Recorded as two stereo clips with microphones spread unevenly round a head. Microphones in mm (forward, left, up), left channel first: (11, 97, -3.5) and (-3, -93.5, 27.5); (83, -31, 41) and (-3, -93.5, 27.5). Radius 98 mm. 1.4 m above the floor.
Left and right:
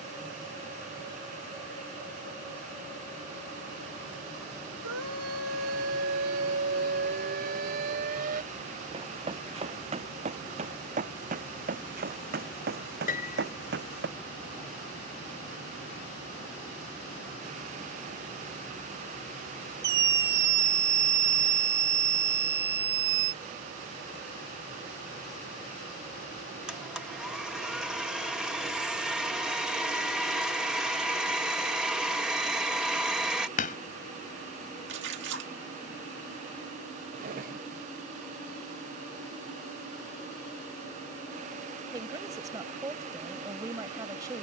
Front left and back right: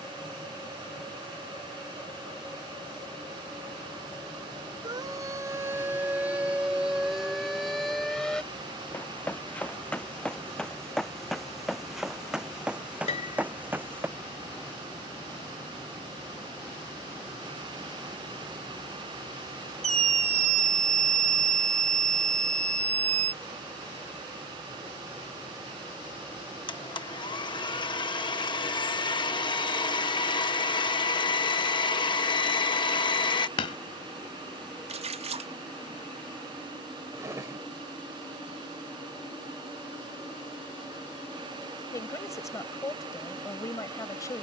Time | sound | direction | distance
4.8 | a scream | 95° right | ?
8.9 | running footsteps | 35° right | ?
13.1 | a piano | 35° left | ?
19.8 | a scream | 135° right | ?
26.7 | a blender | 10° right | ?
33.6 | hammering | 35° left | ?
34.9 | a splash | 130° right | ?
37.1 | a drawer | 85° right | ?
41.9 | a woman speaking | 25° right | ?